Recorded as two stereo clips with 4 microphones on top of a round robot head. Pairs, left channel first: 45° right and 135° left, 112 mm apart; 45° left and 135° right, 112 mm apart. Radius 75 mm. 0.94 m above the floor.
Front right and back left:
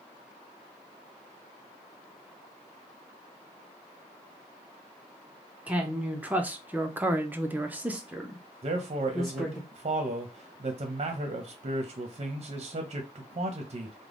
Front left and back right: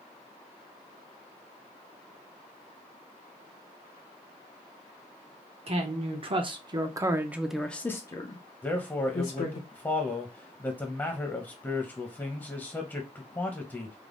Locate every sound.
5.7 s a woman speaking: 150° right, 1.2 m; by 9.6 s 45° left, 1.2 m
8.6 s a man speaking: 115° left, 0.7 m